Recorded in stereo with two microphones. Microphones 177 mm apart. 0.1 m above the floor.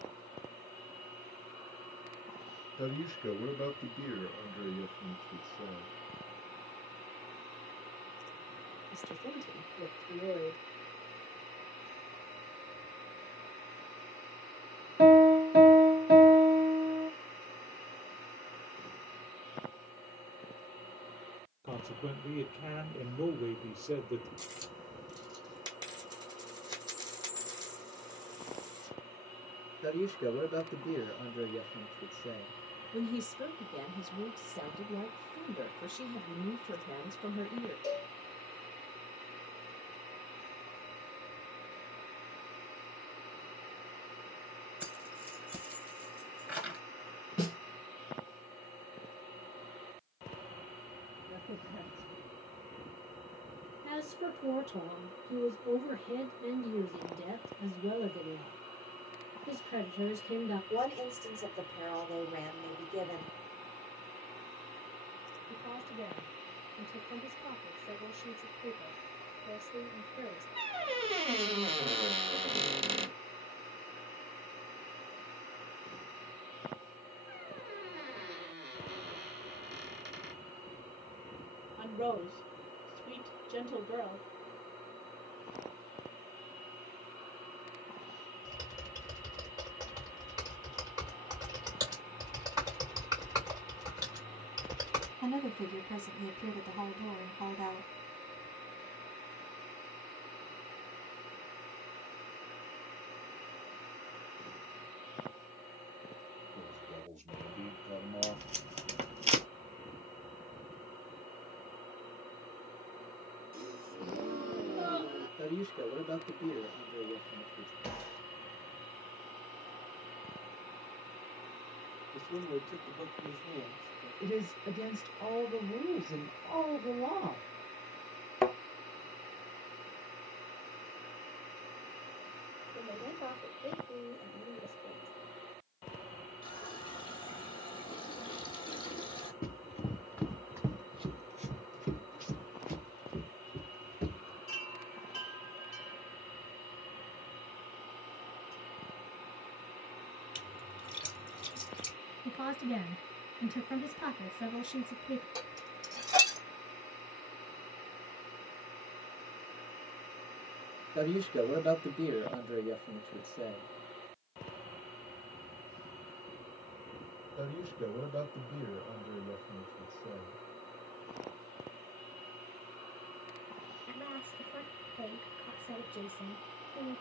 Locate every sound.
2.8 s a man speaking: 25° left (ahead or behind), 1.4 m; by 5.9 s 30° right (ahead or behind), 1.6 m
8.9 s a woman speaking: 20° left (ahead or behind), 1.3 m
15.0 s a piano: 80° right, 0.9 m
21.6 s a man speaking: 40° right (ahead or behind), 1.8 m
24.4 s a dropped coin: 25° right (ahead or behind), 2 m
29.8 s a man speaking: 20° right (ahead or behind), 1.9 m
32.9 s a woman speaking: 25° right (ahead or behind), 1.8 m
37.8 s a cowbell: 20° right (ahead or behind), 2.5 m
44.8 s keys jangling: 10° right (ahead or behind), 1.2 m
47.4 s a snare drum: 25° left (ahead or behind), 1.7 m
51.3 s a crack: 80° right, 1.2 m
53.8 s a woman speaking: 40° right (ahead or behind), 1.5 m
60.7 s a woman speaking: 45° right (ahead or behind), 1.7 m
65.5 s a woman speaking: 35° right (ahead or behind), 1.9 m
70.5 s a squeak: 35° right (ahead or behind), 0.5 m
77.3 s a squeak: 80° right, 1.3 m
81.8 s a woman speaking: 50° right (ahead or behind), 3 m
88.5 s typing on a keyboard: 20° right (ahead or behind), 2 m
95.2 s a woman speaking: 45° right (ahead or behind), 3 m
106.5 s a man speaking: 45° right (ahead or behind), 2.5 m
108.2 s tape being pulled: 40° right (ahead or behind), 0.8 m
113.5 s a gasp: 60° right (ahead or behind), 1.2 m
115.4 s a man speaking: 25° right (ahead or behind), 1.2 m
117.8 s a gunshot: 5° right (ahead or behind), 2.0 m
122.1 s a man speaking: 20° right (ahead or behind), 2.5 m
124.2 s a woman speaking: 25° right (ahead or behind), 1.2 m
128.4 s a thud: 5° left (ahead or behind), 0.6 m
132.8 s a woman speaking: 15° right (ahead or behind), 2.5 m
136.4 s a running tap: 30° left (ahead or behind), 0.9 m
139.4 s running footsteps: 55° left (ahead or behind), 0.6 m; by 144.4 s 60° right (ahead or behind), 2.5 m
144.5 s a chime: 40° right (ahead or behind), 2 m
150.3 s a splash: 30° left (ahead or behind), 1.2 m
152.2 s a woman speaking: 5° right (ahead or behind), 1.2 m
155.3 s dishes clattering: 20° right (ahead or behind), 1.5 m
160.9 s a man speaking: 30° right (ahead or behind), 1.3 m
167.4 s a man speaking: 45° right (ahead or behind), 3 m
173.9 s a woman speaking: 10° right (ahead or behind), 1.1 m